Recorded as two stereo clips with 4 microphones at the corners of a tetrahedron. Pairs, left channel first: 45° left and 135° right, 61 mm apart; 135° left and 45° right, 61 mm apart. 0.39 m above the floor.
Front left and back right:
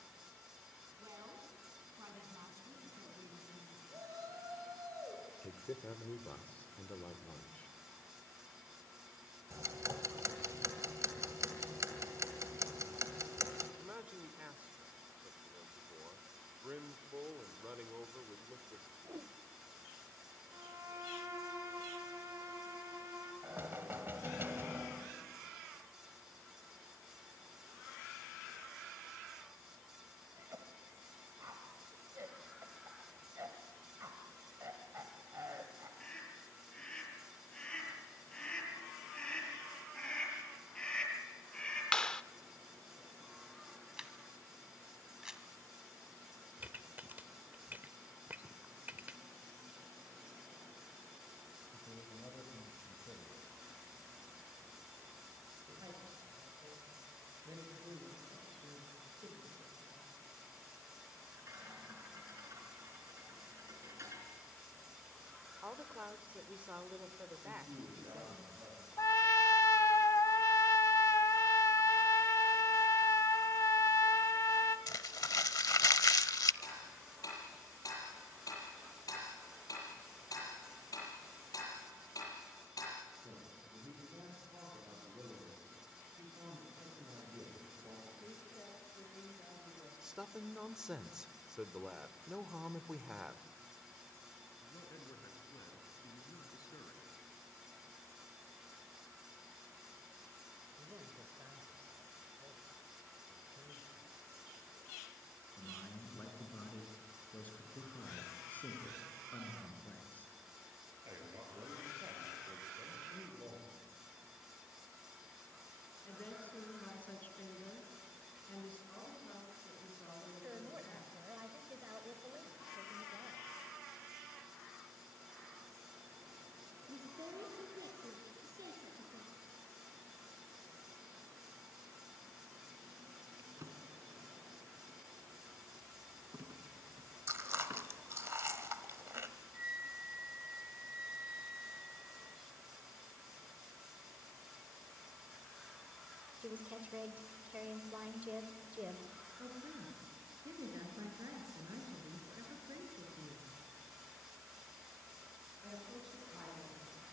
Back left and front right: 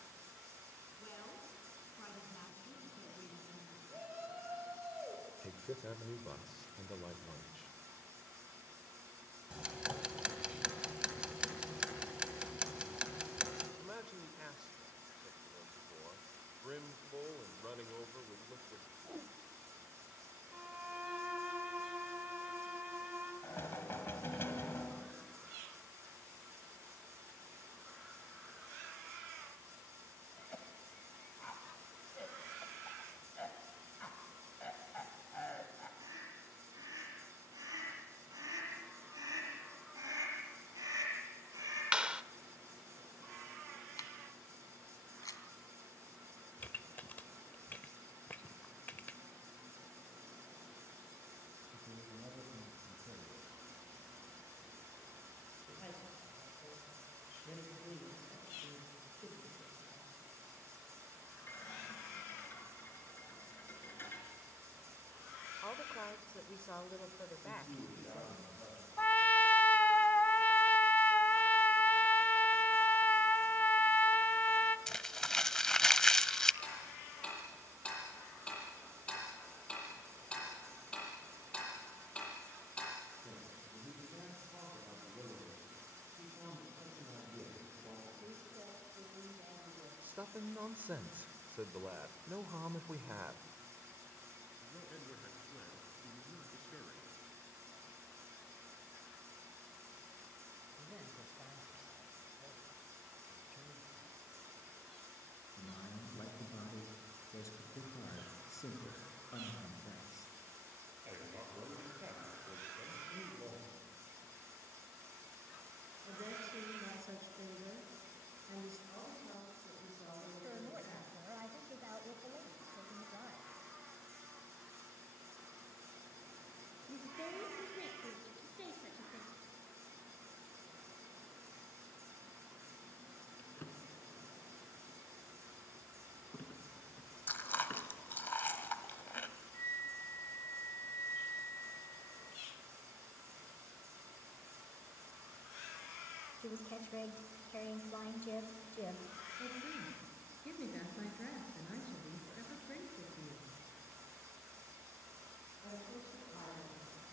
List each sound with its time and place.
1.0 s a woman speaking: 170° right, 4.5 m
3.9 s a shout: 115° right, 6 m
5.4 s a man speaking: 50° left, 1.2 m
9.5 s ticking: 115° right, 2.5 m
13.8 s a man speaking: 105° right, 1.3 m
19.0 s a whoosh: 110° right, 0.5 m
20.5 s a violin: 110° right, 3 m
23.4 s knocking: straight behind, 1.9 m
30.4 s a cough: 165° right, 1.7 m
36.0 s a scream: 30° right, 8 m
41.9 s a clap: 10° right, 0.6 m
44.0 s a camera shutter: 145° left, 1.8 m
46.6 s a pop: straight behind, 0.9 m
51.7 s a man speaking: 20° right, 2.5 m
55.7 s a man speaking: 150° right, 8.5 m
61.3 s a rattle: 170° right, 5.5 m
65.6 s a woman speaking: 170° right, 1.3 m
67.4 s a man speaking: 160° right, 8.5 m
69.0 s a trumpet: 75° left, 0.8 m
74.9 s crumpling: 55° left, 0.7 m
76.6 s ticking: 65° left, 9 m
83.2 s a man speaking: 95° right, 8 m
88.2 s a woman speaking: 20° right, 7 m
90.0 s a man speaking: 65° right, 0.9 m
94.6 s a man speaking: 60° left, 3.5 m
100.8 s a man speaking: 115° right, 1.9 m
105.6 s a man speaking: 105° left, 5 m
111.0 s a man speaking: 95° right, 8.5 m
116.0 s a woman speaking: 20° right, 4.5 m
118.9 s a woman speaking: 100° left, 6 m
120.2 s a woman speaking: 90° right, 1.5 m
126.9 s a woman speaking: 150° right, 4.5 m
133.4 s a drawer: 170° right, 2.5 m
137.3 s chewing: 170° right, 1.3 m
139.5 s a flute: 160° left, 0.7 m
146.4 s a woman speaking: 170° left, 1.7 m
149.4 s a woman speaking: 155° right, 6 m
155.6 s a woman speaking: 135° left, 7.5 m